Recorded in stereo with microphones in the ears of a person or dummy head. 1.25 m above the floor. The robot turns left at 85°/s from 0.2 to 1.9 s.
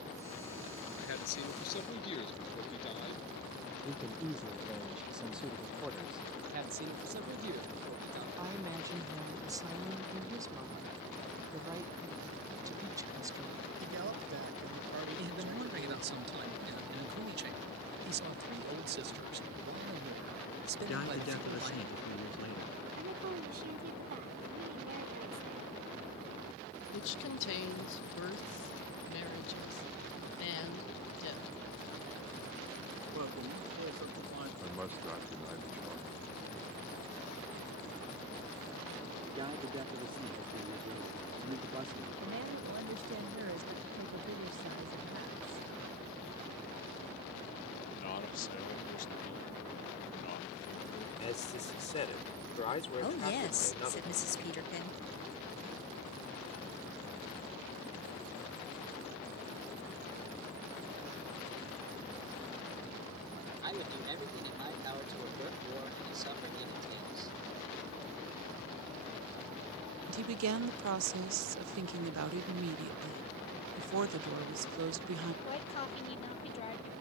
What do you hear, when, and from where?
1.0 s a man speaking: 110° left; by 3.3 s 30° left
3.8 s a man speaking: 5° right (ahead or behind)
6.4 s a man speaking: 50° right (ahead or behind)
8.4 s a woman speaking: 15° right (ahead or behind)
13.8 s a man speaking: 65° right (ahead or behind)
15.2 s a man speaking: 50° right (ahead or behind)
20.8 s a man speaking: 85° left
23.0 s a woman speaking: 55° right (ahead or behind)
26.9 s a woman speaking: 70° left (ahead or behind)
33.1 s a man speaking: 85° right
34.6 s a man speaking: 10° right (ahead or behind)
39.3 s a man speaking: 25° right (ahead or behind)
42.2 s a woman speaking: 65° right (ahead or behind)
47.9 s a man speaking: 50° left (ahead or behind)
51.2 s a man speaking: 40° left (ahead or behind)
53.0 s a woman speaking: 55° left (ahead or behind)
63.6 s a man speaking: 25° right (ahead or behind)
70.1 s a woman speaking: 85° right
75.4 s a woman speaking: 35° left (ahead or behind)